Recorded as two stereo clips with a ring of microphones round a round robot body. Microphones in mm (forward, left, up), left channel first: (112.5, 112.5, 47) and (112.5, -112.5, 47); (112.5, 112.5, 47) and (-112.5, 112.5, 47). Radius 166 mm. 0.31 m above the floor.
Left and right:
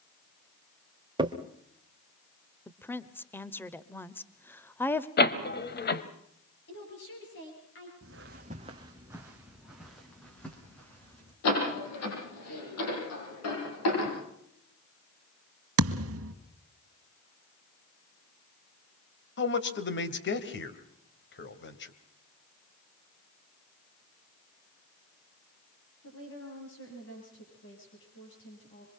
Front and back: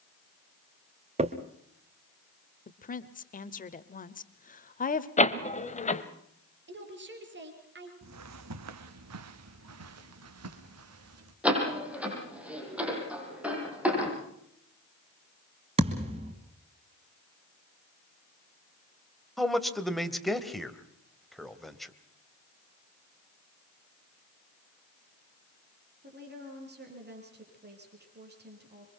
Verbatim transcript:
The prince answered at once, I have. It'll be sure to say, I. How much do the maids get here? Carol ventured. But later on, certain events took place which forced him to alter.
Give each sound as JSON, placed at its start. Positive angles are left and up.
{"t": 1.2, "sound": "a crack", "azimuth_deg": -145, "distance_m": 1.3}
{"t": 2.7, "sound": "a woman speaking", "azimuth_deg": 15, "distance_m": 1.1}
{"t": 5.2, "sound": "a door slam", "azimuth_deg": 55, "distance_m": 1.5}
{"t": 6.7, "sound": "a woman speaking", "azimuth_deg": 145, "distance_m": 6.0}
{"t": 8.0, "sound": "footsteps", "azimuth_deg": -140, "distance_m": 0.9}
{"t": 11.4, "sound": "a door slam", "azimuth_deg": 95, "distance_m": 8.5}
{"t": 15.8, "sound": "a thud", "azimuth_deg": -110, "distance_m": 1.6}
{"t": 19.4, "sound": "a man speaking", "azimuth_deg": 90, "distance_m": 2.0}
{"t": 26.0, "sound": "a woman speaking", "azimuth_deg": 140, "distance_m": 9.0}